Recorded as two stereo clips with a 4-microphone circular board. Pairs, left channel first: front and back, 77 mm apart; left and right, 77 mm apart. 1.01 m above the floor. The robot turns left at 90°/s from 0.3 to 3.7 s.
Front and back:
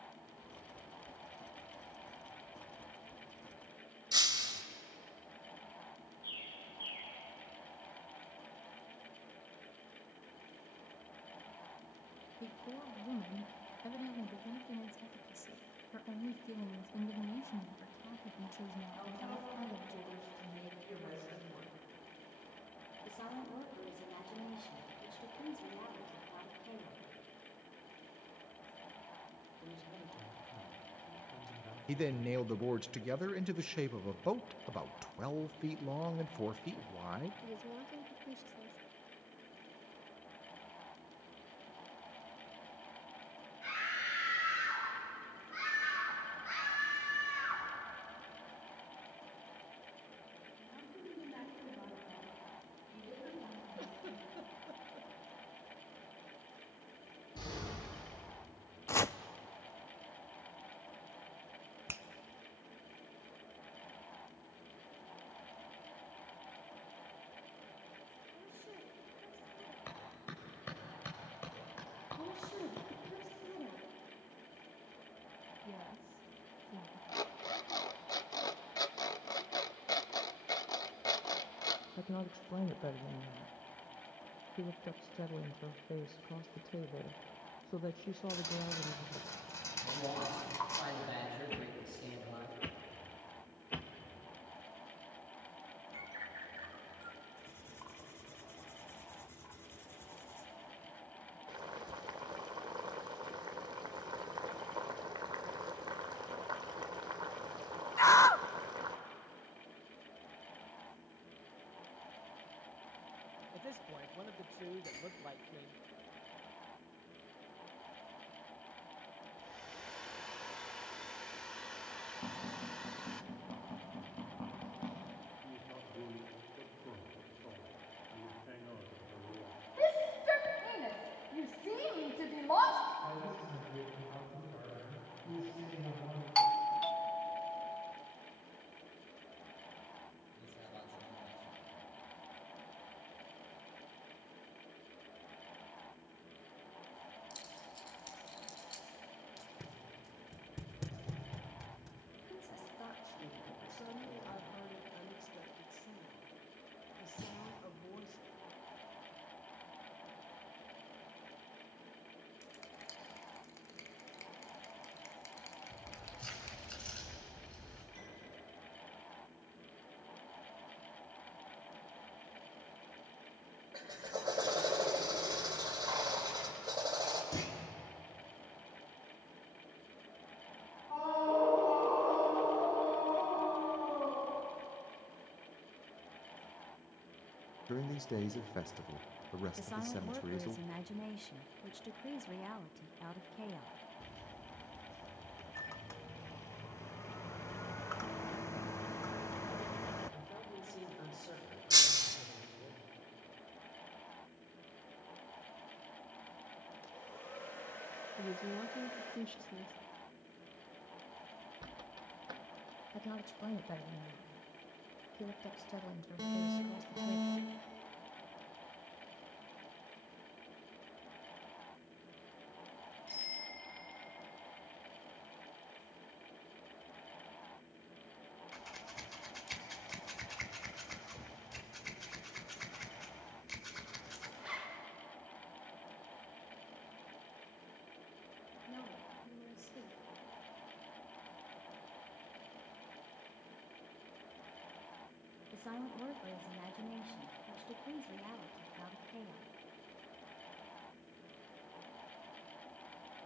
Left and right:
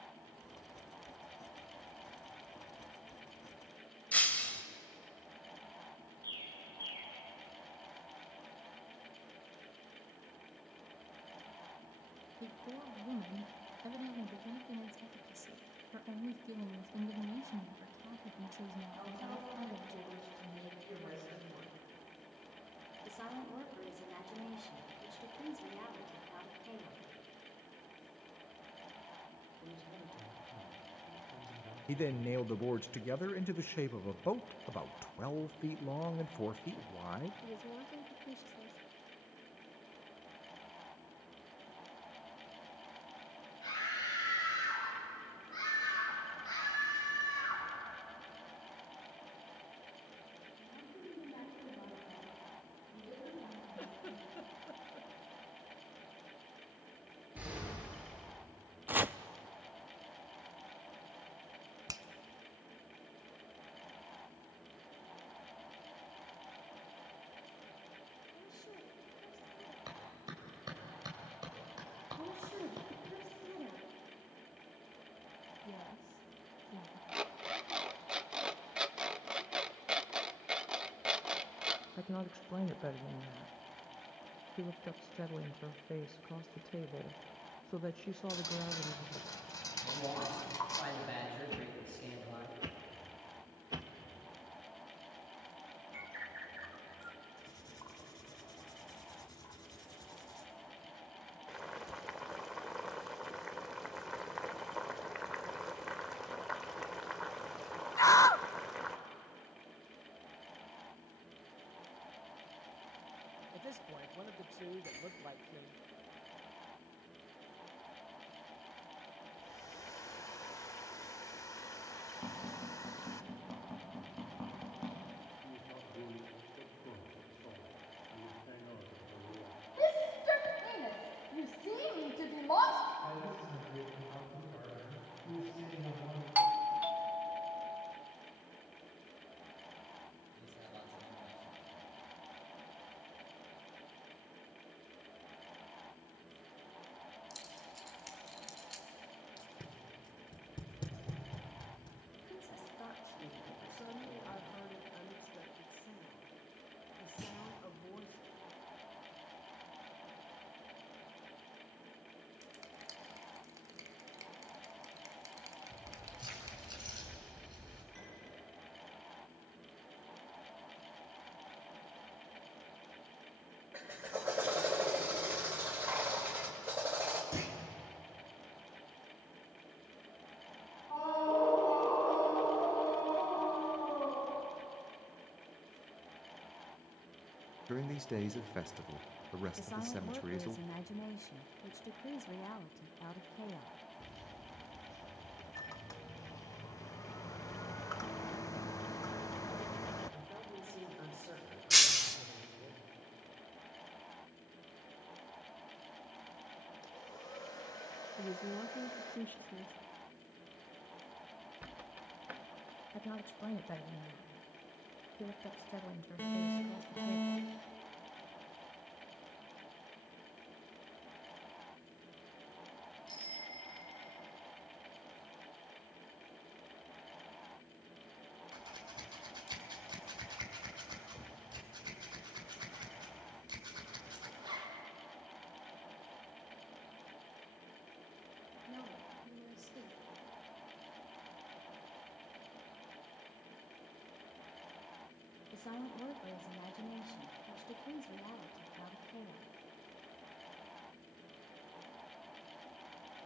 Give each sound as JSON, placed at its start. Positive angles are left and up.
{"t": 4.1, "sound": "breaking glass", "azimuth_deg": 160, "distance_m": 1.7}
{"t": 6.2, "sound": "a bird", "azimuth_deg": -50, "distance_m": 6.5}
{"t": 12.4, "sound": "a woman speaking", "azimuth_deg": -50, "distance_m": 1.3}
{"t": 18.9, "sound": "a woman speaking", "azimuth_deg": -55, "distance_m": 8.0}
{"t": 23.1, "sound": "a woman speaking", "azimuth_deg": 0, "distance_m": 3.5}
{"t": 29.6, "sound": "a man speaking", "azimuth_deg": -85, "distance_m": 2.0}
{"t": 31.9, "sound": "a man speaking", "azimuth_deg": 110, "distance_m": 0.6}
{"t": 37.4, "sound": "a woman speaking", "azimuth_deg": 135, "distance_m": 0.8}
{"t": 43.6, "sound": "a scream", "azimuth_deg": 55, "distance_m": 9.0}
{"t": 50.6, "sound": "a woman speaking", "azimuth_deg": 80, "distance_m": 8.5}
{"t": 53.8, "sound": "a giggle", "azimuth_deg": 155, "distance_m": 1.1}
{"t": 57.4, "sound": "an explosion", "azimuth_deg": -20, "distance_m": 6.0}
{"t": 58.9, "sound": "chopping", "azimuth_deg": -35, "distance_m": 0.5}
{"t": 61.9, "sound": "a finger snap", "azimuth_deg": -120, "distance_m": 0.6}
{"t": 68.3, "sound": "a woman speaking", "azimuth_deg": 120, "distance_m": 3.0}
{"t": 69.9, "sound": "a clap", "azimuth_deg": -60, "distance_m": 4.0}
{"t": 72.2, "sound": "a woman speaking", "azimuth_deg": -35, "distance_m": 2.5}
{"t": 75.6, "sound": "a woman speaking", "azimuth_deg": 115, "distance_m": 1.0}
{"t": 77.1, "sound": "an alarm clock", "azimuth_deg": -15, "distance_m": 0.7}
{"t": 82.0, "sound": "a woman speaking", "azimuth_deg": 10, "distance_m": 0.6}
{"t": 88.3, "sound": "dripping", "azimuth_deg": 50, "distance_m": 2.0}
{"t": 89.8, "sound": "a man speaking", "azimuth_deg": 20, "distance_m": 8.5}
{"t": 91.5, "sound": "a whoosh", "azimuth_deg": -65, "distance_m": 1.5}
{"t": 95.9, "sound": "a bird", "azimuth_deg": -150, "distance_m": 2.0}
{"t": 97.4, "sound": "cutlery clinking", "azimuth_deg": 60, "distance_m": 2.0}
{"t": 101.5, "sound": "boiling", "azimuth_deg": -175, "distance_m": 1.5}
{"t": 108.0, "sound": "a scream", "azimuth_deg": 50, "distance_m": 0.5}
{"t": 113.5, "sound": "a man speaking", "azimuth_deg": -125, "distance_m": 0.8}
{"t": 114.8, "sound": "a clink", "azimuth_deg": -30, "distance_m": 6.0}
{"t": 119.4, "sound": "a hair dryer", "azimuth_deg": 80, "distance_m": 0.9}
{"t": 122.2, "sound": "tapping", "azimuth_deg": 10, "distance_m": 9.0}
{"t": 125.4, "sound": "a man speaking", "azimuth_deg": 70, "distance_m": 2.5}
{"t": 129.8, "sound": "a shout", "azimuth_deg": 60, "distance_m": 2.0}
{"t": 133.0, "sound": "a man speaking", "azimuth_deg": 30, "distance_m": 6.0}
{"t": 136.3, "sound": "a doorbell", "azimuth_deg": -55, "distance_m": 0.7}
{"t": 140.4, "sound": "a man speaking", "azimuth_deg": -50, "distance_m": 7.5}
{"t": 147.3, "sound": "keys jangling", "azimuth_deg": 0, "distance_m": 2.5}
{"t": 149.4, "sound": "tape being pulled", "azimuth_deg": 95, "distance_m": 3.5}
{"t": 152.1, "sound": "a woman speaking", "azimuth_deg": 40, "distance_m": 3.0}
{"t": 153.7, "sound": "a woman speaking", "azimuth_deg": 25, "distance_m": 1.5}
{"t": 157.2, "sound": "a clunk", "azimuth_deg": 0, "distance_m": 3.5}
{"t": 162.4, "sound": "a finger snap", "azimuth_deg": -50, "distance_m": 1.6}
{"t": 165.7, "sound": "keys jangling", "azimuth_deg": -75, "distance_m": 7.0}
{"t": 167.9, "sound": "a clink", "azimuth_deg": 5, "distance_m": 10.0}
{"t": 173.7, "sound": "a drill", "azimuth_deg": -150, "distance_m": 4.5}
{"t": 177.3, "sound": "a clunk", "azimuth_deg": -40, "distance_m": 2.5}
{"t": 180.9, "sound": "a scream", "azimuth_deg": 40, "distance_m": 3.5}
{"t": 187.7, "sound": "a man speaking", "azimuth_deg": -5, "distance_m": 0.9}
{"t": 189.6, "sound": "a woman speaking", "azimuth_deg": 90, "distance_m": 0.7}
{"t": 194.0, "sound": "a microwave", "azimuth_deg": 50, "distance_m": 0.8}
{"t": 200.1, "sound": "a man speaking", "azimuth_deg": -35, "distance_m": 3.5}
{"t": 201.7, "sound": "breaking glass", "azimuth_deg": 180, "distance_m": 1.1}
{"t": 206.8, "sound": "a hair dryer", "azimuth_deg": 60, "distance_m": 1.8}
{"t": 208.2, "sound": "a woman speaking", "azimuth_deg": 60, "distance_m": 0.8}
{"t": 211.6, "sound": "a squeak", "azimuth_deg": -155, "distance_m": 0.7}
{"t": 212.9, "sound": "a woman speaking", "azimuth_deg": 35, "distance_m": 1.0}
{"t": 216.2, "sound": "an alarm", "azimuth_deg": 155, "distance_m": 2.5}
{"t": 223.1, "sound": "a bicycle bell", "azimuth_deg": 75, "distance_m": 6.0}
{"t": 228.5, "sound": "scissors", "azimuth_deg": -90, "distance_m": 2.5}
{"t": 234.4, "sound": "a zipper", "azimuth_deg": -100, "distance_m": 2.5}
{"t": 238.7, "sound": "a woman speaking", "azimuth_deg": -55, "distance_m": 2.5}
{"t": 245.5, "sound": "a woman speaking", "azimuth_deg": 110, "distance_m": 1.8}